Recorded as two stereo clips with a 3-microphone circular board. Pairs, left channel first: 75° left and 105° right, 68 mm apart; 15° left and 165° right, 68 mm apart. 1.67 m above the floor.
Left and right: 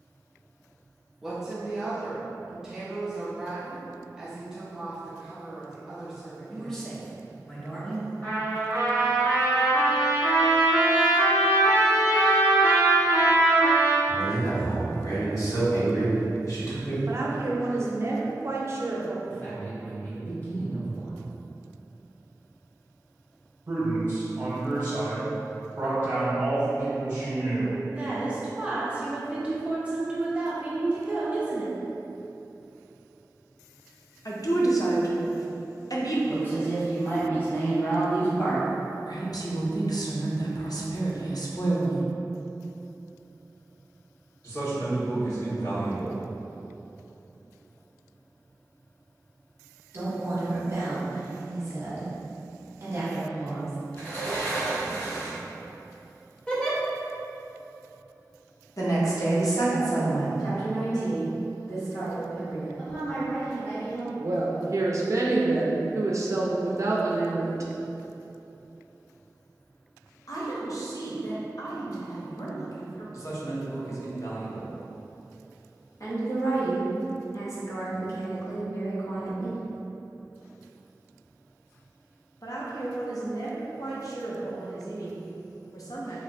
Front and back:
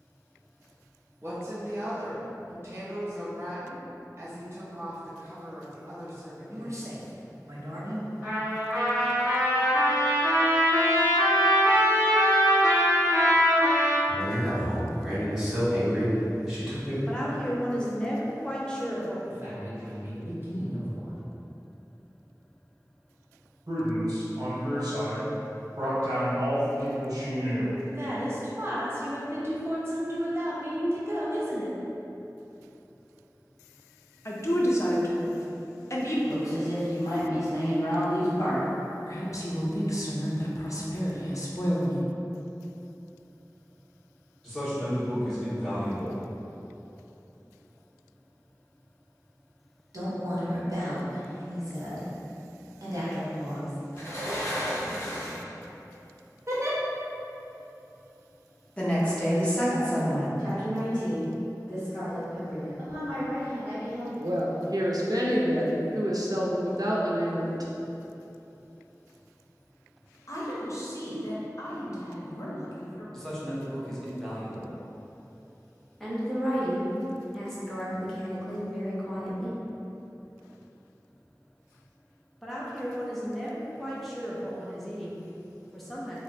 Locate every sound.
1.2 s a woman speaking: 175° left, 0.6 m
6.5 s a man speaking: 155° left, 0.8 m
8.2 s a trumpet: 115° left, 1.7 m
14.1 s a man speaking: 115° left, 1.3 m
17.1 s a woman speaking: 60° right, 0.6 m
19.3 s a man speaking: 140° left, 1.3 m
23.7 s a man speaking: 165° right, 1.0 m
27.9 s a woman speaking: 165° right, 0.6 m
34.2 s a woman speaking: 55° left, 0.6 m
36.3 s a man speaking: 25° left, 0.8 m
39.1 s a woman speaking: 55° left, 0.6 m
44.4 s a man speaking: 100° left, 1.8 m
49.9 s a woman speaking: 145° right, 1.0 m
53.9 s a sliding door: 40° left, 1.0 m
56.5 s a giggle: 150° left, 0.6 m
58.8 s a woman speaking: 85° left, 0.8 m
60.4 s a woman speaking: 90° left, 1.2 m
62.8 s a woman speaking: 140° left, 0.9 m
64.2 s a woman speaking: 145° right, 0.5 m
70.3 s a woman speaking: 50° left, 0.8 m
73.1 s a man speaking: 100° left, 0.8 m
76.0 s a woman speaking: 105° left, 0.9 m
82.4 s a woman speaking: 105° left, 0.5 m